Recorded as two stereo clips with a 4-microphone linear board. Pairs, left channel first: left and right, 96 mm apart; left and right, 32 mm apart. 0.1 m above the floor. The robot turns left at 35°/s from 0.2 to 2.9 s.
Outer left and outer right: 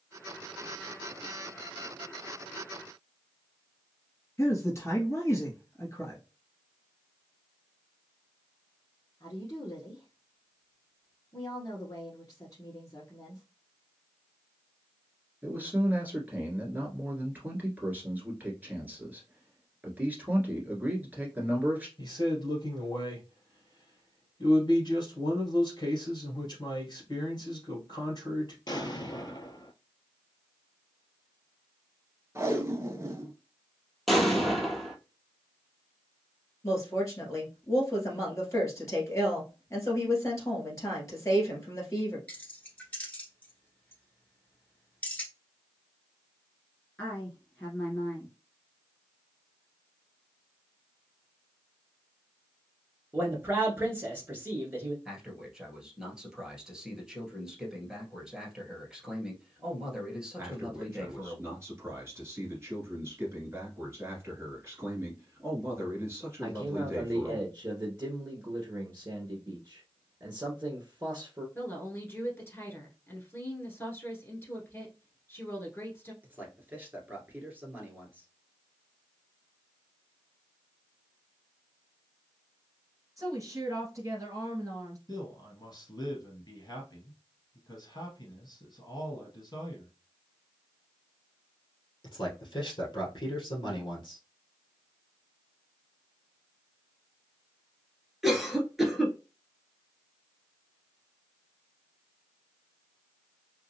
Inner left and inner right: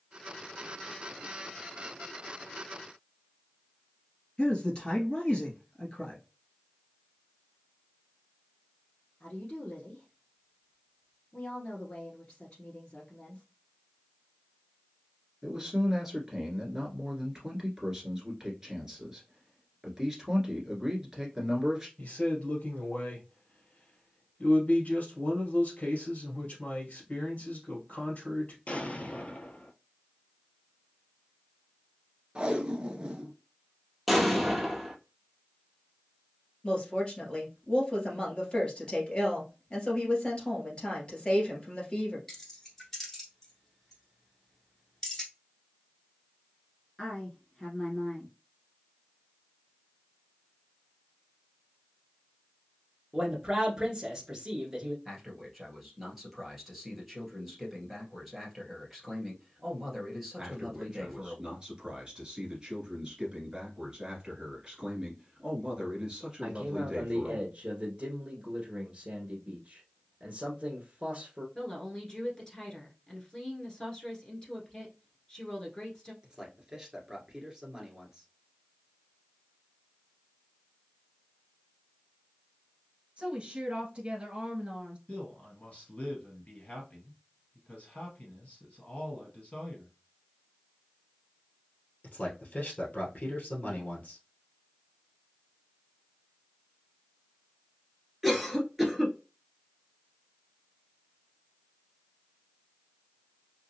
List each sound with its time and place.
4.4 s a man speaking: 30° left (ahead or behind), 1.8 m
9.2 s a woman speaking: 35° left (ahead or behind), 1.5 m
15.4 s a man speaking: 20° right (ahead or behind), 1.5 m
22.0 s a man speaking: 45° left (ahead or behind), 1.8 m
28.7 s an explosion: 50° left (ahead or behind), 0.6 m
32.4 s tape being pulled: 30° right (ahead or behind), 0.7 m
34.1 s an explosion: centre (ahead or behind), 0.7 m
36.6 s a woman speaking: 30° left (ahead or behind), 1.9 m
42.3 s keys jangling: 15° left (ahead or behind), 1.1 m
47.0 s a woman speaking: 15° left (ahead or behind), 1.4 m
53.1 s a man speaking: 25° right (ahead or behind), 1.2 m
55.0 s a man speaking: 5° right (ahead or behind), 1.6 m
60.4 s a man speaking: 25° right (ahead or behind), 1.9 m
66.4 s a man speaking: 30° right (ahead or behind), 1.2 m
71.5 s a woman speaking: 20° left (ahead or behind), 1.3 m
76.2 s a man speaking: 20° right (ahead or behind), 1.6 m
83.2 s a woman speaking: 35° right (ahead or behind), 1.5 m
85.1 s a man speaking: 45° left (ahead or behind), 2.5 m
92.0 s a man speaking: 50° left (ahead or behind), 1.9 m
98.2 s a cough: centre (ahead or behind), 1.3 m